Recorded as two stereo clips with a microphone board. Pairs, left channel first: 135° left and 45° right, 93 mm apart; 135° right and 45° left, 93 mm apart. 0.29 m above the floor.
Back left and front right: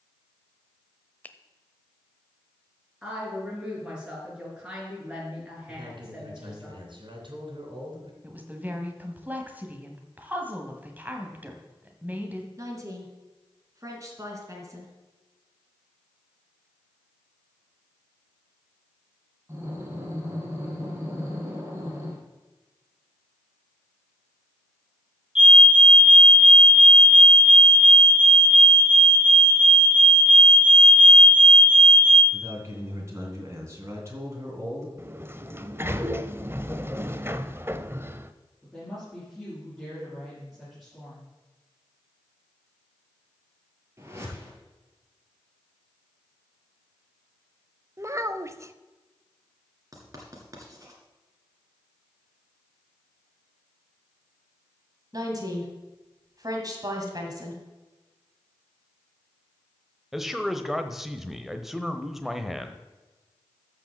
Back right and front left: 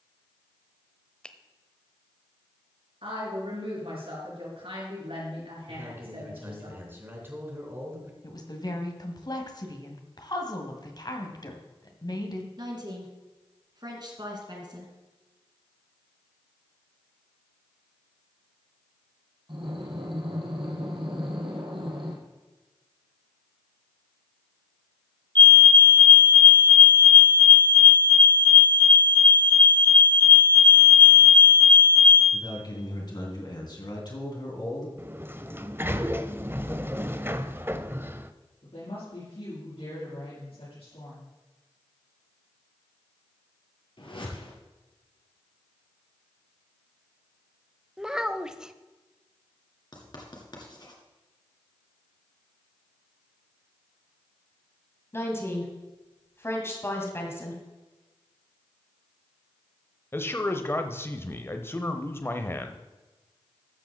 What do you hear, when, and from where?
1.2 s a finger snap: 165° left, 0.7 m
3.0 s a woman speaking: 35° left, 5 m
5.7 s a man speaking: 20° right, 3 m
8.2 s a woman speaking: 110° right, 1.7 m
12.6 s a woman speaking: 10° left, 2.5 m
19.5 s breathing: 15° left, 2.5 m
25.4 s a fire alarm: 110° right, 1.9 m
32.3 s a man speaking: 100° right, 3 m
35.0 s a sliding door: straight ahead, 0.5 m
38.6 s a woman speaking: 135° right, 5.5 m
44.0 s a whoosh: 105° right, 2.5 m
48.0 s a child speaking: 30° right, 0.6 m
49.9 s writing: 95° right, 2 m
55.1 s a woman speaking: 80° right, 2 m
60.1 s a man speaking: 125° right, 0.9 m